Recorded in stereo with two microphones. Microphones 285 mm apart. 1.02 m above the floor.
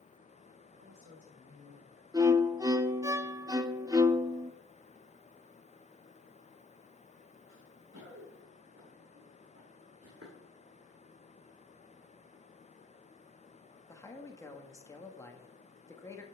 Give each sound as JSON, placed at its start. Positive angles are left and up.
{"t": 0.7, "sound": "a woman speaking", "side_deg": -50, "distance_m": 4.0}
{"t": 2.1, "sound": "a violin", "side_deg": -10, "distance_m": 0.5}
{"t": 7.5, "sound": "running footsteps", "side_deg": -75, "distance_m": 5.5}
{"t": 13.9, "sound": "a man speaking", "side_deg": 10, "distance_m": 1.7}